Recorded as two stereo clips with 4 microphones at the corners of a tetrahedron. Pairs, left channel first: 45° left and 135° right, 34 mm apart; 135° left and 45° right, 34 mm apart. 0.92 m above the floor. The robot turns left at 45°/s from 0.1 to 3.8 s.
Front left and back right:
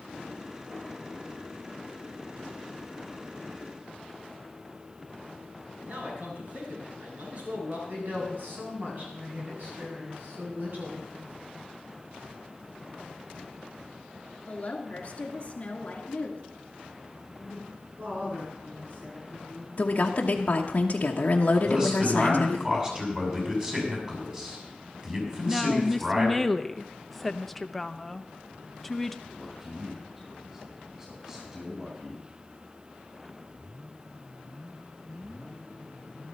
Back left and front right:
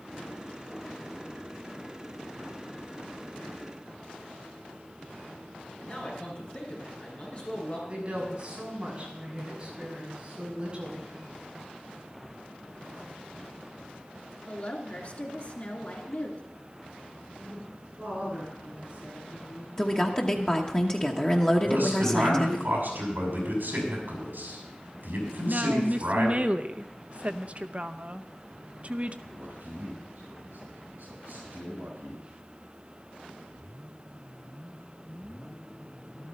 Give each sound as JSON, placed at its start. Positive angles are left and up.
{"t": 5.8, "sound": "a man speaking", "azimuth_deg": -175, "distance_m": 8.5}
{"t": 7.9, "sound": "a woman speaking", "azimuth_deg": -110, "distance_m": 7.0}
{"t": 14.5, "sound": "a woman speaking", "azimuth_deg": 90, "distance_m": 2.5}
{"t": 17.3, "sound": "a woman speaking", "azimuth_deg": -105, "distance_m": 10.0}
{"t": 19.8, "sound": "a woman speaking", "azimuth_deg": 70, "distance_m": 1.1}
{"t": 21.6, "sound": "a man speaking", "azimuth_deg": -75, "distance_m": 6.0}
{"t": 25.5, "sound": "a woman speaking", "azimuth_deg": -40, "distance_m": 0.6}
{"t": 29.2, "sound": "a man speaking", "azimuth_deg": -70, "distance_m": 6.5}